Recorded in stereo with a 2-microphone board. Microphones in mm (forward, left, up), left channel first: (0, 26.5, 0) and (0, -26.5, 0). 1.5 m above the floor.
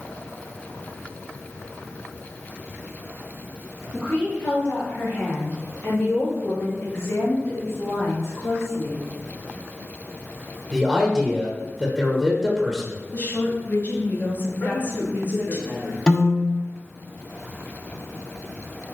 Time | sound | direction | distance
3.9 | a woman speaking | 20° left (ahead or behind) | 3.5 m
10.7 | a man speaking | centre (ahead or behind) | 1.3 m
13.1 | a woman speaking | 35° left (ahead or behind) | 1.6 m
14.6 | a man speaking | 30° left (ahead or behind) | 3.5 m
16.1 | a piano | 20° left (ahead or behind) | 1.9 m